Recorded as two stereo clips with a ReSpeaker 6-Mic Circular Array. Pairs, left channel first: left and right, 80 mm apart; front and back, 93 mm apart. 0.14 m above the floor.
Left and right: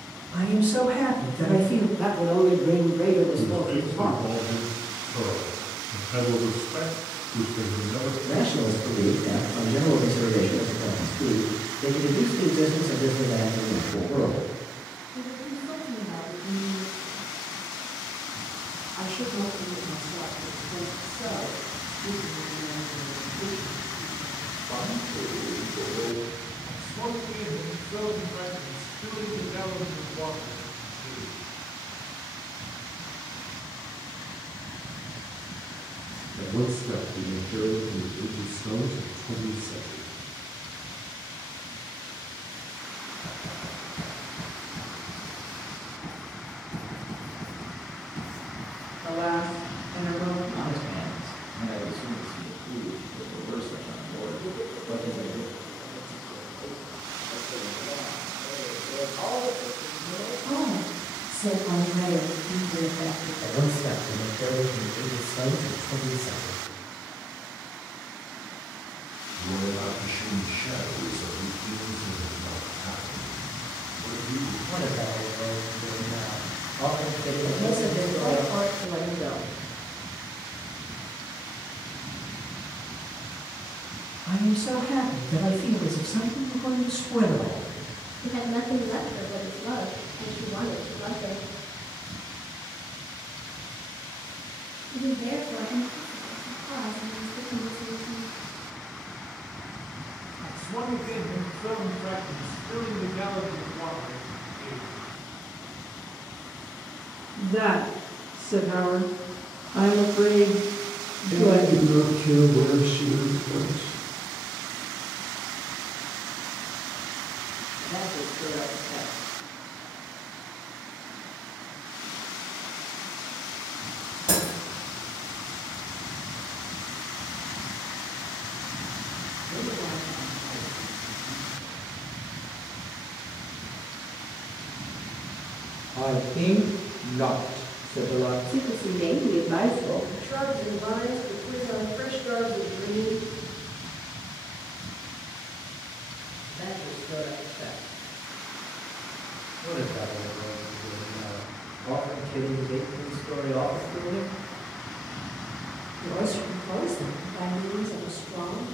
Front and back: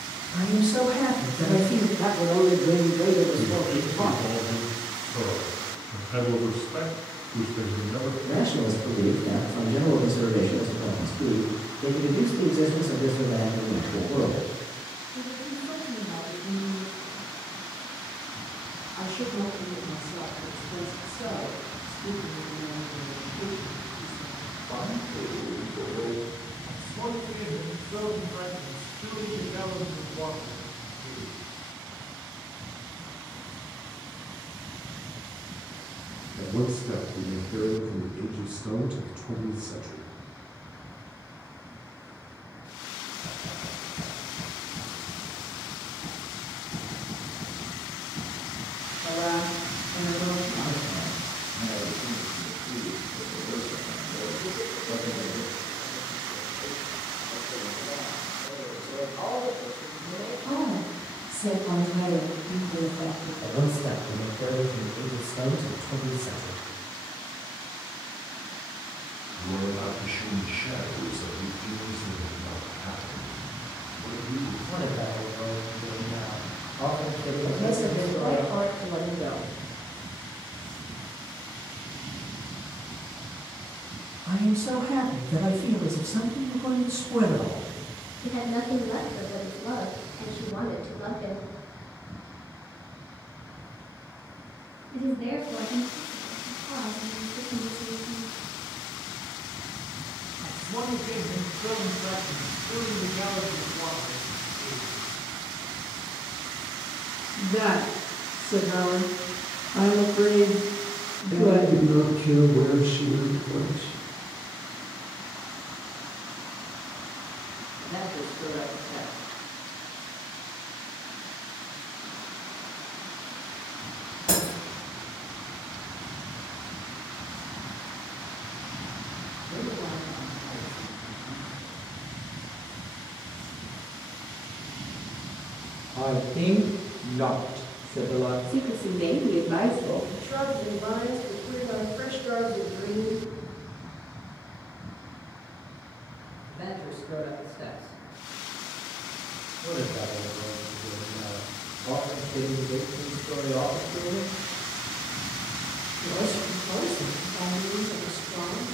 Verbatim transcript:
I am so happy that I feel that would only bring greater responsibility. National nationalists believe that, on general consideration as a common speed, they can deduce the existence of this land in the natural world. I should not think of myself as so, speaking of the language. One, two, smoke wind and frozen fragments filling the gallons of water. At one step, we inherit from the age of stone to the twentieth century. Alas, in a moment, I was and I was in the worst of my Lord. Oh, said Andrea, deeply affected. At one step, we inherit from the age of stone to the twentieth century. You are about to show me shadows of the things that have not happened. What do you? What is that we're going to do now? All the yes, it is the right part to let me go. I am so happy that I feel as if something were going to spoil it all. He had nothing left for but his love, and she wanted to love him. It is therefore impossible to pause and use the conversation. One again and throwing fragments, filling the gallons with water. That, said Howard, I'm afraid. And I did not care where she went. That was good upset. I think not, said the lad. Secrecy may be advisable. Shrubs and vines to put on fresh garbs of green. That was good upset. What is that all going to do now? Authenticating the eighteen-story office building? Was proposing by means of a strong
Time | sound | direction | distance
0.3 | a man speaking | 115° right | 1.7 m
2.0 | a man speaking | 10° right | 1.4 m
3.4 | a man speaking | 70° right | 1.1 m
8.2 | a man speaking | 20° left | 1.4 m
15.1 | a woman speaking | 50° left | 1.1 m
18.9 | a woman speaking | straight ahead | 1.2 m
24.7 | a man speaking | 25° left | 1.5 m
26.7 | a man speaking | 160° right | 1.0 m
36.4 | a man speaking | 115° right | 1.3 m
43.2 | writing | 70° left | 1.8 m
49.0 | a woman speaking | 55° right | 1.5 m
50.5 | a man speaking | 10° right | 1.8 m
54.4 | a man speaking | 70° left | 1.2 m
60.4 | a woman speaking | 40° right | 1.9 m
63.4 | a man speaking | 45° left | 1.7 m
69.4 | a man speaking | 95° left | 1.4 m
74.7 | a man speaking | 20° left | 1.1 m
77.4 | a woman speaking | 140° right | 1.5 m
84.2 | a man speaking | 165° left | 1.2 m
88.2 | a woman speaking | 40° left | 1.2 m
94.9 | a woman speaking | 95° right | 1.5 m
100.4 | a man speaking | 125° left | 1.0 m
107.4 | a woman speaking | 45° right | 1.1 m
111.3 | a woman speaking | 135° right | 1.3 m
117.8 | a man speaking | 50° left | 1.2 m
124.3 | breaking glass | 80° right | 1.9 m
129.5 | a man speaking | 110° left | 1.8 m
135.9 | a woman speaking | 145° left | 1.4 m
138.4 | a woman speaking | 120° right | 1.6 m
140.2 | a woman speaking | 145° right | 1.3 m
146.5 | a man speaking | 155° left | 1.3 m
149.6 | a man speaking | straight ahead | 1.2 m
156.0 | a woman speaking | 85° right | 1.9 m